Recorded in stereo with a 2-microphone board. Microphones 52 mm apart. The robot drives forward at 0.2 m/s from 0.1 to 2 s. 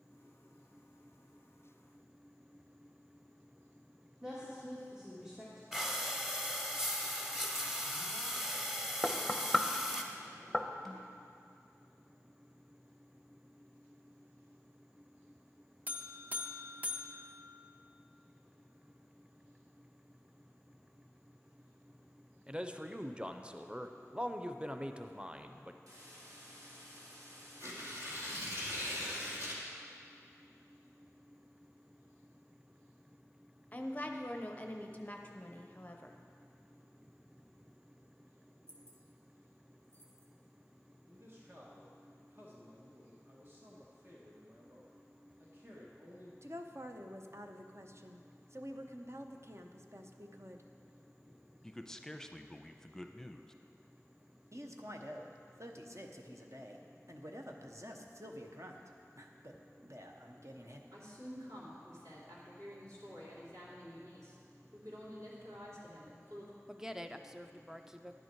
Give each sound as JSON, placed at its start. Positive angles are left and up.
{"t": 4.2, "sound": "a woman speaking", "side_deg": -10, "distance_m": 1.4}
{"t": 5.7, "sound": "breathing", "side_deg": -10, "distance_m": 1.0}
{"t": 9.0, "sound": "knocking", "side_deg": 0, "distance_m": 0.6}
{"t": 10.8, "sound": "a snare drum", "side_deg": 5, "distance_m": 2.0}
{"t": 15.9, "sound": "a buzzer", "side_deg": -30, "distance_m": 0.6}
{"t": 22.5, "sound": "a man speaking", "side_deg": -20, "distance_m": 0.5}
{"t": 25.9, "sound": "a hiss", "side_deg": -85, "distance_m": 2.5}
{"t": 27.6, "sound": "tearing paper", "side_deg": -55, "distance_m": 2.0}
{"t": 33.7, "sound": "a woman speaking", "side_deg": 30, "distance_m": 0.8}
{"t": 38.7, "sound": "keys jangling", "side_deg": -60, "distance_m": 1.2}
{"t": 41.1, "sound": "a man speaking", "side_deg": -40, "distance_m": 1.3}
{"t": 46.4, "sound": "a woman speaking", "side_deg": -50, "distance_m": 0.7}
{"t": 51.6, "sound": "a man speaking", "side_deg": 10, "distance_m": 0.6}
{"t": 54.5, "sound": "a man speaking", "side_deg": -60, "distance_m": 0.9}
{"t": 60.9, "sound": "a woman speaking", "side_deg": -75, "distance_m": 3.5}
{"t": 66.7, "sound": "a woman speaking", "side_deg": -10, "distance_m": 0.5}